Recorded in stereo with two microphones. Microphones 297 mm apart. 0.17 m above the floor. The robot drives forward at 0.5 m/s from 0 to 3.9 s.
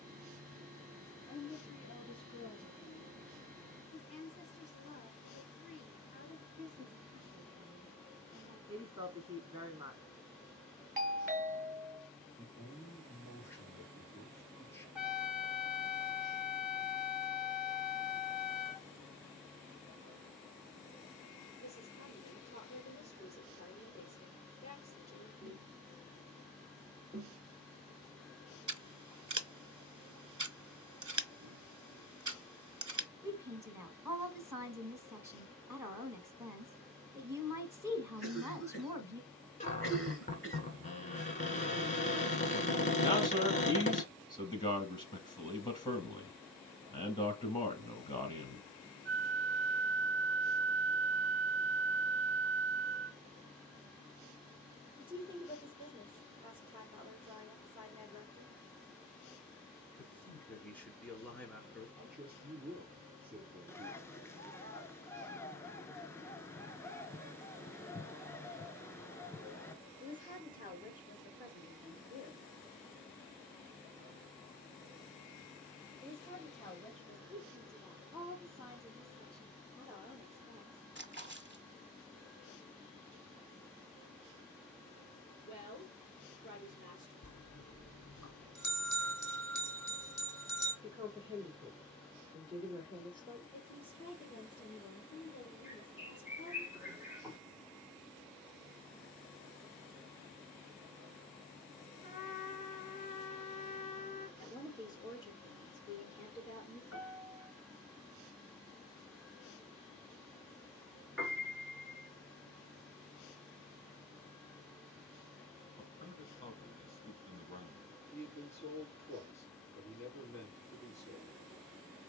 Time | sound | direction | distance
1.3 | a woman speaking | 20° left (ahead or behind) | 1.6 m
3.9 | a woman speaking | 20° left (ahead or behind) | 2 m
6.6 | a woman speaking | 25° right (ahead or behind) | 1.2 m
8.7 | a woman speaking | 20° right (ahead or behind) | 1.2 m
11.0 | a doorbell | 25° right (ahead or behind) | 1.7 m
12.4 | a man speaking | 10° left (ahead or behind) | 3.5 m
14.9 | a trumpet | 5° right (ahead or behind) | 0.9 m
21.6 | a woman speaking | 20° left (ahead or behind) | 3.5 m
25.4 | tapping | centre (ahead or behind) | 2.5 m
28.7 | scissors | 75° right (ahead or behind) | 0.5 m
33.2 | a woman speaking | 10° right (ahead or behind) | 1.2 m
38.2 | a cough | 45° left (ahead or behind) | 1.8 m
39.6 | a cupboard door | 25° left (ahead or behind) | 1.5 m
43.0 | a man speaking | 15° left (ahead or behind) | 1.5 m
49.0 | a flute | 25° right (ahead or behind) | 1.5 m
55.0 | a woman speaking | 15° right (ahead or behind) | 2.5 m
60.0 | a man speaking | 5° left (ahead or behind) | 1.8 m
62.0 | a man speaking | 30° right (ahead or behind) | 3.5 m
63.7 | a bird | 10° left (ahead or behind) | 0.7 m
70.0 | a woman speaking | 25° right (ahead or behind) | 2 m
76.0 | a woman speaking | 5° left (ahead or behind) | 4 m
77.3 | a woman speaking | 10° right (ahead or behind) | 3.5 m
81.0 | a splash | 40° right (ahead or behind) | 0.6 m
85.5 | a woman speaking | 25° left (ahead or behind) | 3 m
87.2 | a bell | 75° left (ahead or behind) | 2 m
90.8 | a woman speaking | 15° right (ahead or behind) | 3 m
93.5 | a woman speaking | 20° left (ahead or behind) | 2.5 m
95.6 | a bird | 5° right (ahead or behind) | 4 m
102.0 | a trumpet | 20° left (ahead or behind) | 2 m
104.4 | a woman speaking | 10° left (ahead or behind) | 4 m
106.9 | a piano | 50° left (ahead or behind) | 2.5 m
111.2 | a piano | centre (ahead or behind) | 2.5 m
115.8 | a man speaking | 20° left (ahead or behind) | 1.1 m
118.1 | a man speaking | 10° left (ahead or behind) | 4 m